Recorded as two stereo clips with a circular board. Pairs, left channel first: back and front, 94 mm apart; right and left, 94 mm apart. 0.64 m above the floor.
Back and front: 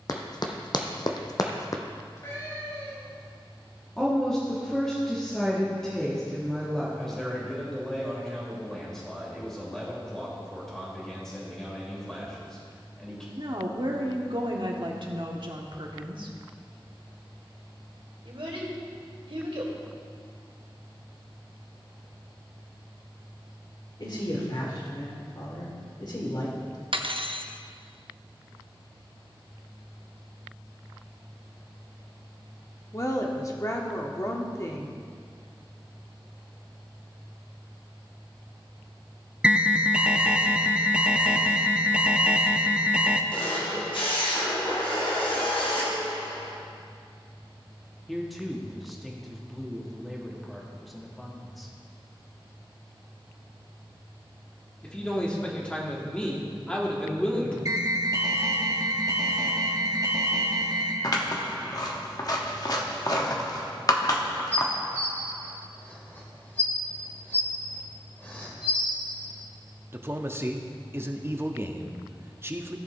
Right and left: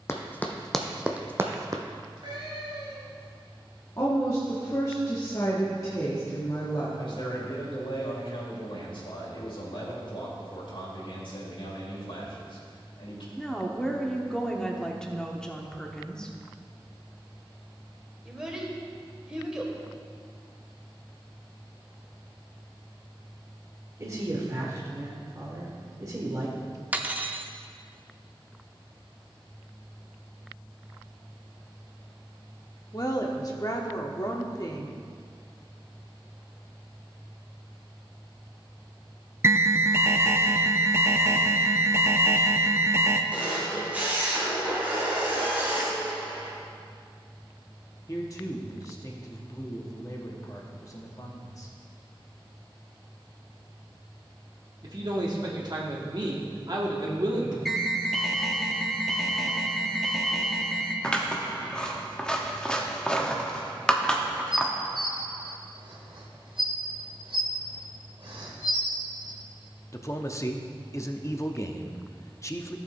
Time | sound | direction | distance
0.1 | running footsteps | 145° right | 1.2 m
1.9 | a cat meowing | 125° left | 3.5 m
4.0 | a woman speaking | 100° right | 1.4 m
7.0 | a man speaking | 95° right | 3 m
13.4 | a woman speaking | 10° right | 1.2 m
18.2 | a child speaking | 10° left | 2 m
24.0 | a man speaking | 140° left | 1.7 m
26.9 | cutlery clinking | 20° left | 0.5 m
32.9 | a woman speaking | 130° right | 1.0 m
39.4 | an alarm | 65° left | 0.5 m
43.3 | a camera shutter | 160° left | 2.5 m
48.1 | a man speaking | 90° right | 1.2 m
54.8 | a man speaking | 105° left | 1.5 m
57.6 | an alarm | 5° right | 1.0 m
61.0 | scissors | 165° right | 1.0 m
64.5 | dishes clattering | 110° left | 2.0 m
69.9 | a man speaking | 50° right | 0.7 m